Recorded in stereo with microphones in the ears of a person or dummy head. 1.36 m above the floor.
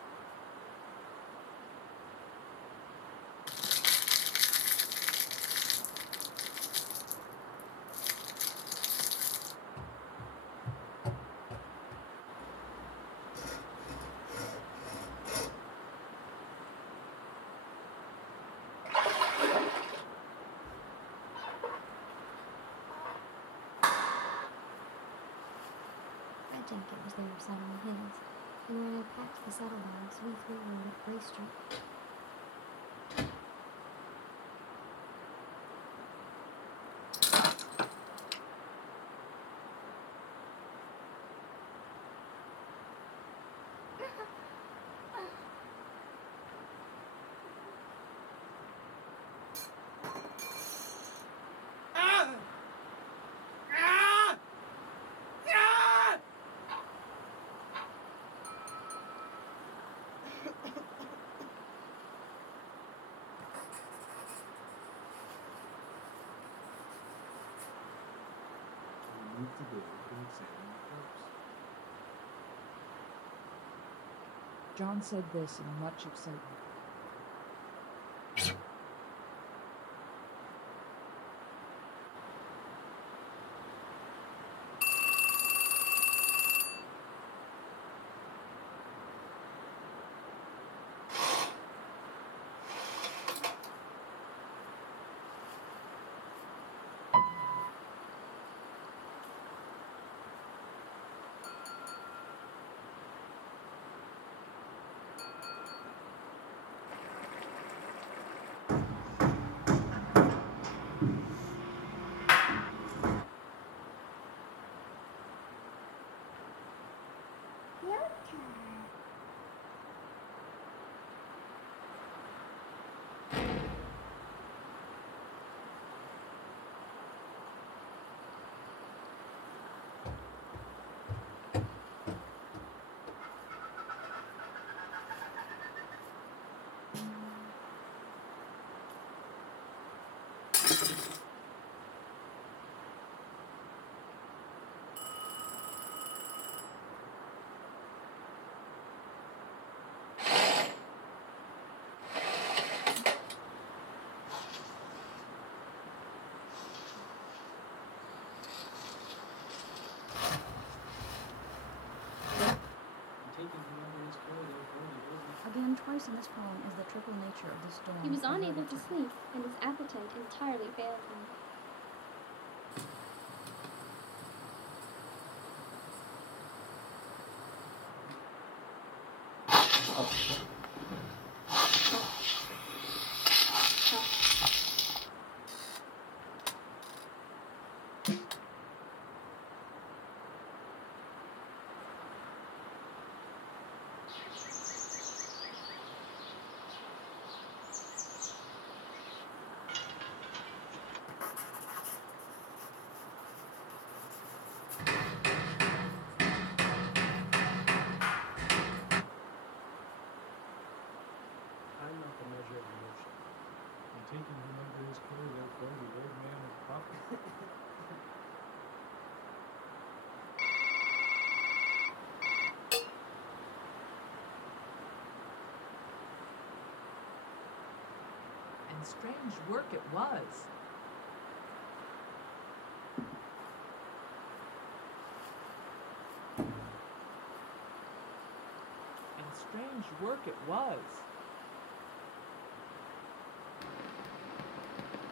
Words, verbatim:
I think it was there settling his, and when I packed the saddlebags, we three rode up Gray Street. Remove the door and examine the corpse. John said this in much excitement. Again, twice in this poem is the triple nature of the storm. He was unable to sleep, and his appetite entirely failed him. Taking him under his care, therefore, the old man of property. And strange work it was. And strange work it was.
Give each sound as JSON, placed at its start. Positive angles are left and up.
{"t": 3.5, "sound": "crumpling", "side_deg": 55, "distance_m": 1.0}
{"t": 9.8, "sound": "running footsteps", "side_deg": -10, "distance_m": 1.8}
{"t": 12.4, "sound": "sawing", "side_deg": 35, "distance_m": 1.0}
{"t": 18.9, "sound": "a splash", "side_deg": -25, "distance_m": 1.7}
{"t": 20.6, "sound": "a squeak", "side_deg": 15, "distance_m": 1.0}
{"t": 23.8, "sound": "a clap", "side_deg": -85, "distance_m": 2.0}
{"t": 26.5, "sound": "a woman speaking", "side_deg": -75, "distance_m": 1.3}
{"t": 31.7, "sound": "a microwave", "side_deg": 60, "distance_m": 2.5}
{"t": 37.1, "sound": "breaking glass", "side_deg": 45, "distance_m": 3.5}
{"t": 44.0, "sound": "a gasp", "side_deg": -10, "distance_m": 0.6}
{"t": 49.5, "sound": "a clunk", "side_deg": -15, "distance_m": 0.6}
{"t": 52.0, "sound": "a scream", "side_deg": -50, "distance_m": 1.6}
{"t": 56.7, "sound": "ticking", "side_deg": -70, "distance_m": 3.0}
{"t": 58.4, "sound": "a clink", "side_deg": -10, "distance_m": 0.7}
{"t": 60.2, "sound": "a cough", "side_deg": -10, "distance_m": 0.8}
{"t": 63.4, "sound": "writing", "side_deg": -50, "distance_m": 1.7}
{"t": 69.0, "sound": "a man speaking", "side_deg": -50, "distance_m": 1.0}
{"t": 74.8, "sound": "a woman speaking", "side_deg": -25, "distance_m": 0.6}
{"t": 78.4, "sound": "a guitar", "side_deg": 35, "distance_m": 1.8}
{"t": 84.8, "sound": "a phone ringing", "side_deg": 50, "distance_m": 0.9}
{"t": 91.1, "sound": "a rattle", "side_deg": -50, "distance_m": 3.0}
{"t": 97.1, "sound": "a piano", "side_deg": -30, "distance_m": 1.0}
{"t": 101.4, "sound": "a clink", "side_deg": 65, "distance_m": 1.5}
{"t": 106.9, "sound": "boiling", "side_deg": 35, "distance_m": 1.1}
{"t": 108.7, "sound": "hammering", "side_deg": -60, "distance_m": 0.5}
{"t": 112.3, "sound": "a clap", "side_deg": 60, "distance_m": 1.1}
{"t": 117.8, "sound": "a child speaking", "side_deg": 40, "distance_m": 0.6}
{"t": 123.3, "sound": "an explosion", "side_deg": 40, "distance_m": 0.9}
{"t": 130.1, "sound": "running footsteps", "side_deg": 20, "distance_m": 1.6}
{"t": 133.2, "sound": "a squeak", "side_deg": -60, "distance_m": 3.0}
{"t": 136.9, "sound": "a snare drum", "side_deg": -35, "distance_m": 0.5}
{"t": 140.5, "sound": "breaking glass", "side_deg": 55, "distance_m": 1.4}
{"t": 145.0, "sound": "a phone ringing", "side_deg": -45, "distance_m": 1.3}
{"t": 150.2, "sound": "a rattle", "side_deg": -40, "distance_m": 1.4}
{"t": 154.2, "sound": "breathing", "side_deg": 70, "distance_m": 1.4}
{"t": 160.1, "sound": "a zipper", "side_deg": 50, "distance_m": 3.0}
{"t": 163.2, "sound": "a man speaking", "side_deg": 65, "distance_m": 2.0}
{"t": 165.4, "sound": "a woman speaking", "side_deg": -60, "distance_m": 0.7}
{"t": 168.0, "sound": "a woman speaking", "side_deg": -30, "distance_m": 0.7}
{"t": 172.7, "sound": "a running tap", "side_deg": -60, "distance_m": 1.2}
{"t": 179.5, "sound": "breathing", "side_deg": 5, "distance_m": 0.8}
{"t": 185.5, "sound": "a camera shutter", "side_deg": 5, "distance_m": 1.1}
{"t": 188.1, "sound": "a snare drum", "side_deg": 45, "distance_m": 1.1}
{"t": 194.1, "sound": "a bird", "side_deg": 70, "distance_m": 2.5}
{"t": 199.7, "sound": "a chime", "side_deg": -30, "distance_m": 0.5}
{"t": 201.1, "sound": "writing", "side_deg": 80, "distance_m": 1.5}
{"t": 204.8, "sound": "hammering", "side_deg": -65, "distance_m": 1.5}
{"t": 208.0, "sound": "a clap", "side_deg": 75, "distance_m": 1.4}
{"t": 211.7, "sound": "a man speaking", "side_deg": 85, "distance_m": 2.5}
{"t": 213.9, "sound": "a man speaking", "side_deg": -70, "distance_m": 1.0}
{"t": 216.9, "sound": "laughter", "side_deg": -50, "distance_m": 1.9}
{"t": 220.4, "sound": "typing on a keyboard", "side_deg": 45, "distance_m": 1.0}
{"t": 222.7, "sound": "a bell", "side_deg": 30, "distance_m": 1.4}
{"t": 228.7, "sound": "a woman speaking", "side_deg": 75, "distance_m": 1.1}
{"t": 233.0, "sound": "a thud", "side_deg": 0, "distance_m": 0.7}
{"t": 236.4, "sound": "a squeak", "side_deg": -15, "distance_m": 0.7}
{"t": 239.2, "sound": "a woman speaking", "side_deg": -30, "distance_m": 0.8}
{"t": 243.6, "sound": "a pop", "side_deg": 50, "distance_m": 0.9}